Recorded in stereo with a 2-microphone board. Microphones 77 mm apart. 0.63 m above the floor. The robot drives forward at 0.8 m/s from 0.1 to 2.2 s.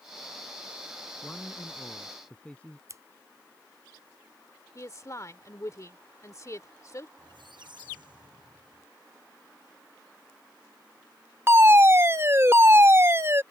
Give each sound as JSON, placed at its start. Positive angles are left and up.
{"t": 1.2, "sound": "a man speaking", "side_deg": 15}
{"t": 2.9, "sound": "scissors", "side_deg": -45}
{"t": 4.8, "sound": "a woman speaking", "side_deg": 45}
{"t": 7.2, "sound": "a squeak", "side_deg": -85}
{"t": 11.5, "sound": "a fire alarm", "side_deg": -35}